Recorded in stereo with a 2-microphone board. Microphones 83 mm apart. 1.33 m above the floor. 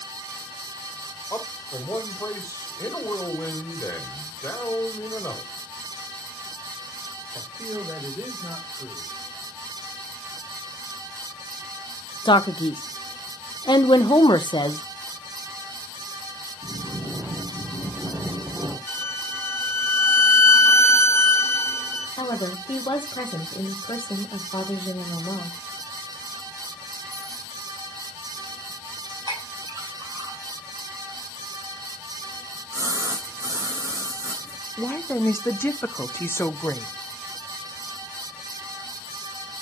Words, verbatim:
Up from one place in a whirlwind and down in another. I feel that it is not true. Socrates. And when Homer says, however, he was present in the person of Father Gillenormand. Why then is the difficulty so great?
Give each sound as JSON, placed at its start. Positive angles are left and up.
{"t": 1.3, "sound": "a man speaking", "side_deg": 45, "distance_m": 2.0}
{"t": 7.3, "sound": "a man speaking", "side_deg": -30, "distance_m": 4.5}
{"t": 12.2, "sound": "a man speaking", "side_deg": 70, "distance_m": 0.7}
{"t": 16.6, "sound": "snoring", "side_deg": -30, "distance_m": 5.0}
{"t": 18.9, "sound": "a violin", "side_deg": 25, "distance_m": 3.5}
{"t": 22.2, "sound": "a woman speaking", "side_deg": 70, "distance_m": 1.4}
{"t": 27.1, "sound": "keys jangling", "side_deg": -50, "distance_m": 5.0}
{"t": 29.3, "sound": "a clink", "side_deg": -55, "distance_m": 5.0}
{"t": 32.7, "sound": "a splash", "side_deg": -35, "distance_m": 3.5}
{"t": 34.8, "sound": "a woman speaking", "side_deg": 30, "distance_m": 0.6}